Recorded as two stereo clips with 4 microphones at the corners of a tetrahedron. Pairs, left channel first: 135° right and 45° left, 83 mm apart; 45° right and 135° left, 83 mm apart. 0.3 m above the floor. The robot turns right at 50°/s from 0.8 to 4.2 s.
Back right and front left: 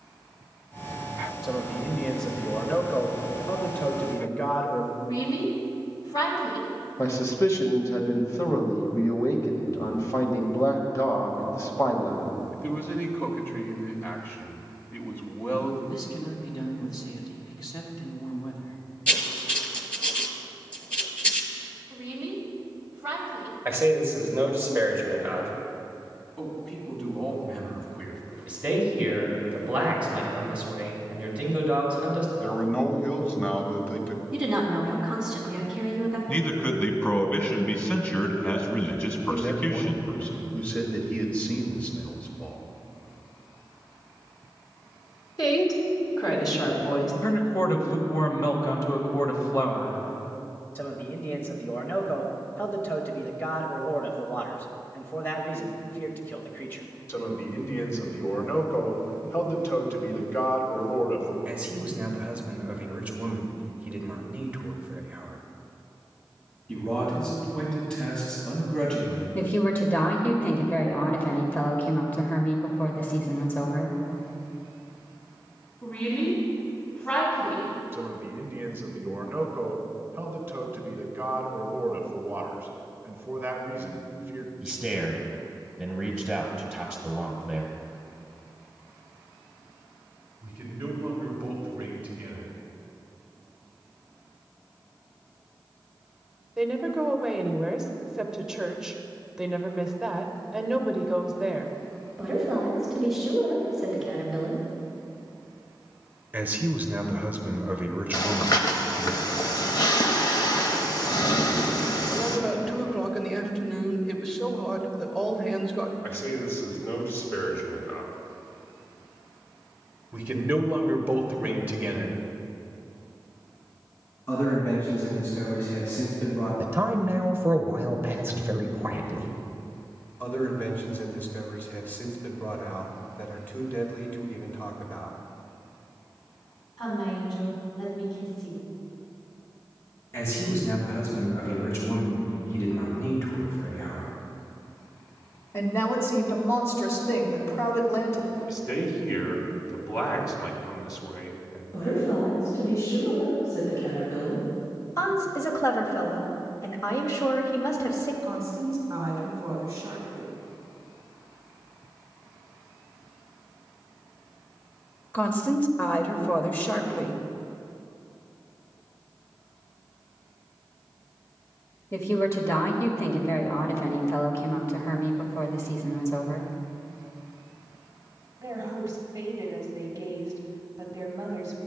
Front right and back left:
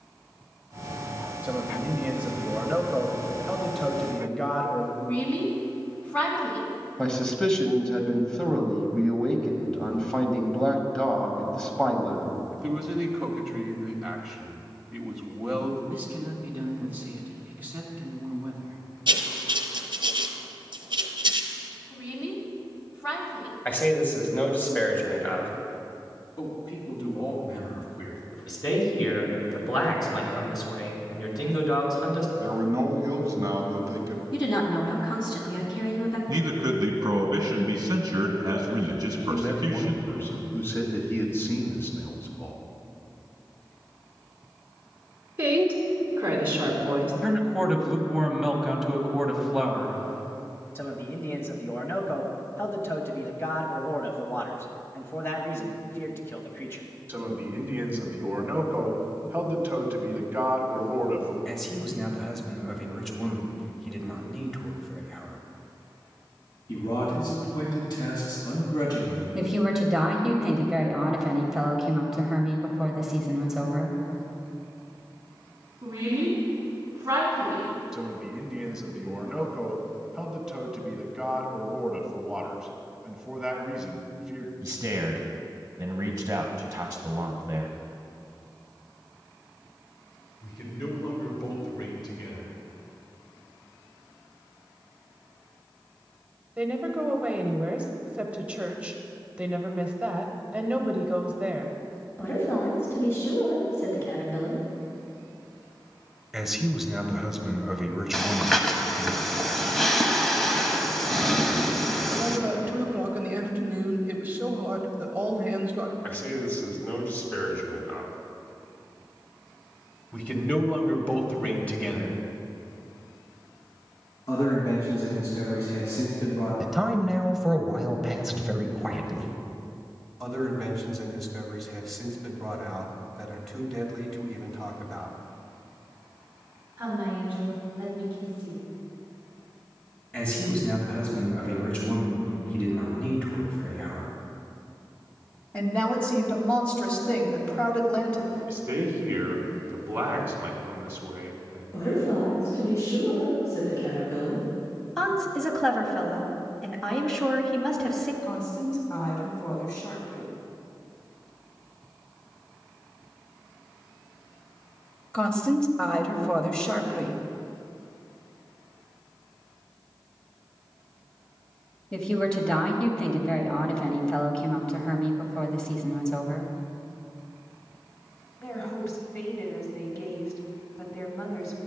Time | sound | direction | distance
1.4 | a man speaking | 115° left | 0.9 m
5.0 | a woman speaking | 115° right | 2.5 m
7.0 | a man speaking | 120° right | 1.2 m
12.5 | a man speaking | 145° right | 1.3 m
15.9 | a man speaking | 160° right | 2 m
19.1 | writing | 150° left | 0.9 m
21.9 | a woman speaking | 15° right | 1.5 m
23.6 | a man speaking | 5° left | 1.5 m
26.4 | a man speaking | 50° right | 2.5 m
28.3 | a man speaking | 25° right | 3 m
32.4 | a man speaking | 170° left | 1.5 m
34.3 | a woman speaking | 35° right | 2.5 m
36.3 | a man speaking | 170° left | 2.0 m
39.3 | a man speaking | 75° right | 1.3 m
45.4 | a woman speaking | 160° right | 3 m
47.2 | a man speaking | 140° right | 1.2 m
50.8 | a man speaking | 80° right | 1.4 m
57.1 | a man speaking | 170° right | 1.5 m
61.5 | a man speaking | 35° left | 1.3 m
66.7 | a man speaking | 55° right | 2 m
69.3 | a woman speaking | 150° right | 0.9 m
75.8 | a woman speaking | 170° left | 2.5 m
77.9 | a man speaking | 60° left | 1.2 m
84.6 | a man speaking | 135° left | 1.1 m
90.4 | a man speaking | 20° right | 4 m
96.6 | a woman speaking | 110° left | 1.0 m
102.2 | a woman speaking | 40° right | 1.8 m
106.3 | a man speaking | 55° left | 0.9 m
108.1 | breathing | 130° right | 0.9 m
112.1 | a man speaking | 150° left | 1.3 m
116.0 | a man speaking | 95° right | 1.8 m
120.1 | a man speaking | 5° left | 1.2 m
124.3 | a man speaking | 80° right | 2.5 m
126.6 | a man speaking | 55° left | 1.0 m
130.2 | a man speaking | 130° right | 1.6 m
136.8 | a woman speaking | 160° right | 4 m
140.1 | a man speaking | 110° right | 1.8 m
145.5 | a woman speaking | 105° right | 1.7 m
148.3 | a man speaking | 170° right | 2 m
151.7 | a woman speaking | 90° right | 3.5 m
155.0 | a woman speaking | 125° right | 1.6 m
158.2 | a woman speaking | 5° right | 3.5 m
165.1 | a woman speaking | 105° right | 0.9 m
171.9 | a woman speaking | 115° right | 1.3 m
178.4 | a woman speaking | straight ahead | 2.5 m